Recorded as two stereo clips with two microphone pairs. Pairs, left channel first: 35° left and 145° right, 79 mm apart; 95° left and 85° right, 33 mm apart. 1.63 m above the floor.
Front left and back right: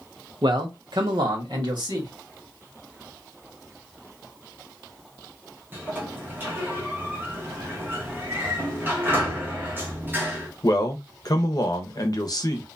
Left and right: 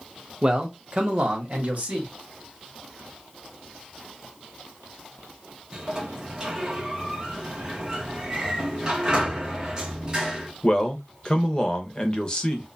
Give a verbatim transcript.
Well, come along and you'll see. Well, come along and you'll see.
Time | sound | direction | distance
0.4 | a man speaking | 150° right | 0.7 m
5.7 | a sliding door | 110° right | 1.0 m
10.6 | a man speaking | 40° left | 0.8 m